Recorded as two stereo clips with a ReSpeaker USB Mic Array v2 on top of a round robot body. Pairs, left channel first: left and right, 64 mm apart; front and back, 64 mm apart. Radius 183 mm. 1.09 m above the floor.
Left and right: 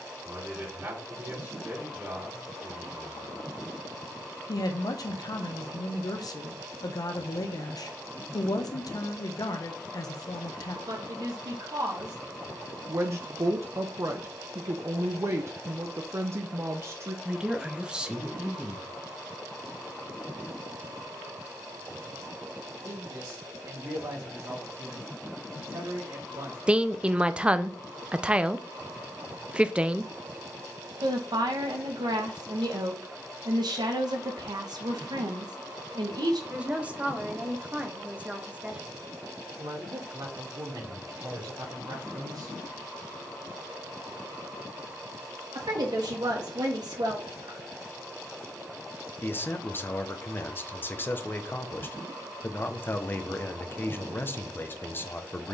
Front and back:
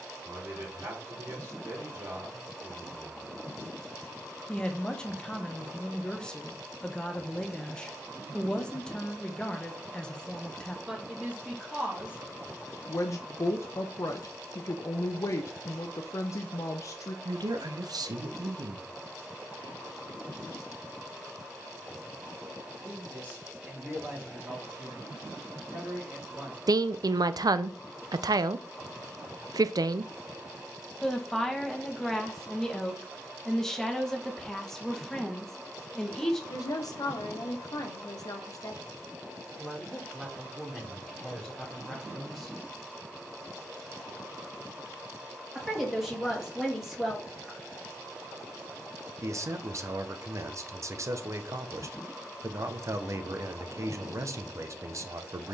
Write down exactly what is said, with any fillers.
But it has to be a steady job over time. He had much in common with Ningirsu, the god of Lagash, who was in turn regarded as a form of Tepa. But it is because, wedged bolt upright, he could only wait and let the frenzied mob streak you. Dear, I have seen what you do. And realize the result of feeling. Frederick at once. Then in my turn, a tale. Fifteen. For the fire and the grass and the oak and the shadows of the past were friends, and each. There's no scholar in any clime who is not a study. Do I look like a woman who cares about reference? Offended though she was, Wendy swelled with pride. The ascent was, however, commenced and successfully accomplished, but not without labor and an occasional resting place being sought for breathing.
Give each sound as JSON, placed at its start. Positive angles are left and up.
{"t": 0.2, "sound": "a man speaking", "azimuth_deg": -135, "distance_m": 4.0}
{"t": 4.5, "sound": "a woman speaking", "azimuth_deg": 75, "distance_m": 1.1}
{"t": 10.9, "sound": "a woman speaking", "azimuth_deg": -110, "distance_m": 2.5}
{"t": 12.9, "sound": "a woman speaking", "azimuth_deg": -40, "distance_m": 0.6}
{"t": 17.2, "sound": "a man speaking", "azimuth_deg": -165, "distance_m": 0.9}
{"t": 22.8, "sound": "a man speaking", "azimuth_deg": -125, "distance_m": 4.5}
{"t": 26.7, "sound": "a woman speaking", "azimuth_deg": -165, "distance_m": 0.5}
{"t": 31.0, "sound": "a woman speaking", "azimuth_deg": -85, "distance_m": 1.3}
{"t": 36.5, "sound": "a woman speaking", "azimuth_deg": -20, "distance_m": 1.3}
{"t": 39.6, "sound": "a woman speaking", "azimuth_deg": -90, "distance_m": 2.5}
{"t": 45.5, "sound": "a woman speaking", "azimuth_deg": -95, "distance_m": 1.9}
{"t": 49.2, "sound": "a man speaking", "azimuth_deg": 145, "distance_m": 1.0}